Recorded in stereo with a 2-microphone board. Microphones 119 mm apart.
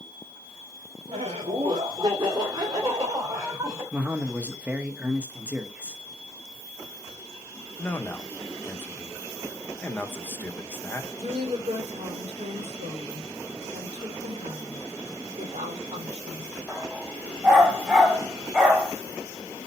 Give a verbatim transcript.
Muhammad was very earnest and serious. No, no, answered the widow. I'm not so stupid as that. We will go out between the stones and keep them without punishment.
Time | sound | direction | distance
1.1 | laughter | 65° right (ahead or behind) | 3 m
3.9 | a man speaking | 10° right (ahead or behind) | 1.1 m
7.8 | a man speaking | 15° left (ahead or behind) | 1.0 m
11.1 | a woman speaking | 65° right (ahead or behind) | 3 m
16.7 | a dog barking | 10° right (ahead or behind) | 3 m